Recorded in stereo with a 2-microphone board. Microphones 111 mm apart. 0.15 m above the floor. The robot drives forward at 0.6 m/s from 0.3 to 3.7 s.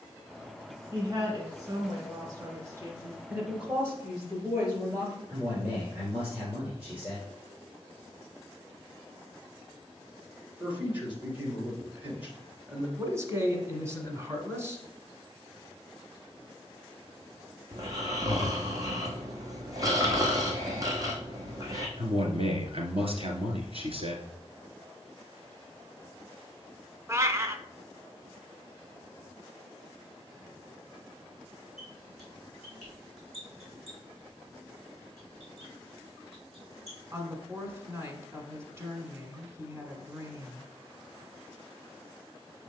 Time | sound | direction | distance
0.9 | a woman speaking | 35° right (ahead or behind) | 2.0 m
3.3 | a woman speaking | 10° right (ahead or behind) | 3 m
5.3 | a man speaking | 10° right (ahead or behind) | 2.5 m
10.6 | a man speaking | 10° right (ahead or behind) | 2.5 m
13.0 | a man speaking | 25° right (ahead or behind) | 1.6 m
17.7 | snoring | 30° right (ahead or behind) | 1.4 m
22.0 | a man speaking | 60° right (ahead or behind) | 2 m
27.1 | a cat meowing | 30° right (ahead or behind) | 0.5 m
31.8 | a squeak | centre (ahead or behind) | 2.5 m
37.1 | a woman speaking | 25° right (ahead or behind) | 1.0 m